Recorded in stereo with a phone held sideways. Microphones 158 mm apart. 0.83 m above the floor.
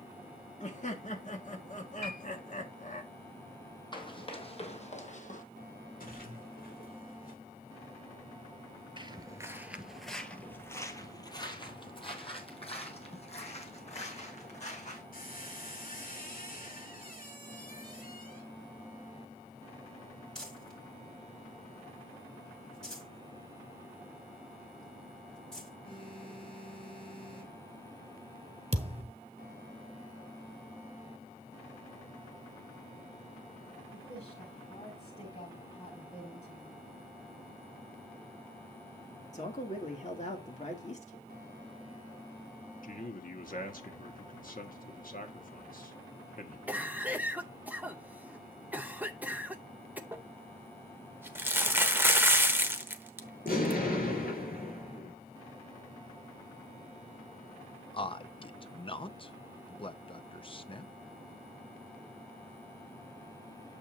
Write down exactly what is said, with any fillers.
So Uncle Wiggily held out the bright yeast cube. She knew that he was asking her to consent to the sacrifice. I did not, Black Doctor snapped.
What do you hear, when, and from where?
0.6 s laughter: 50° left (ahead or behind), 1.7 m
2.0 s a piano: 20° left (ahead or behind), 3.5 m
3.9 s running footsteps: 30° left (ahead or behind), 1.8 m; by 5.4 s 55° left (ahead or behind), 1.6 m
6.0 s a splash: 65° left (ahead or behind), 2.5 m
9.0 s footsteps: 30° right (ahead or behind), 1.0 m; by 15.0 s 45° left (ahead or behind), 3.5 m
15.1 s a squeak: 60° left (ahead or behind), 2 m
20.4 s crumpling: 5° left (ahead or behind), 2.5 m
25.8 s a phone buzzing: 30° left (ahead or behind), 2 m
28.7 s a thud: 40° right (ahead or behind), 1.0 m
33.9 s a woman speaking: 40° left (ahead or behind), 5.5 m
39.3 s a man speaking: 45° left (ahead or behind), 2 m
42.8 s a man speaking: 60° left (ahead or behind), 1.5 m
46.7 s a cough: 10° right (ahead or behind), 0.6 m
50.1 s crumpling: 15° right (ahead or behind), 0.9 m
53.5 s an explosion: 65° left (ahead or behind), 3.5 m
57.9 s a man speaking: 35° left (ahead or behind), 0.5 m